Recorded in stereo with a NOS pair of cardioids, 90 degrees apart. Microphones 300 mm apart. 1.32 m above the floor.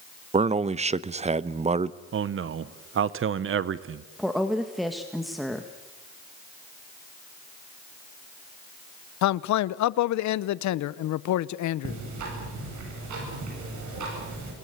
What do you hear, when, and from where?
0.3 s a man speaking: 20° right, 0.9 m
2.1 s a man speaking: 45° right, 0.9 m
4.2 s a woman speaking: straight ahead, 1.9 m
9.2 s a man speaking: 70° left, 0.8 m
11.8 s ticking: 70° right, 9 m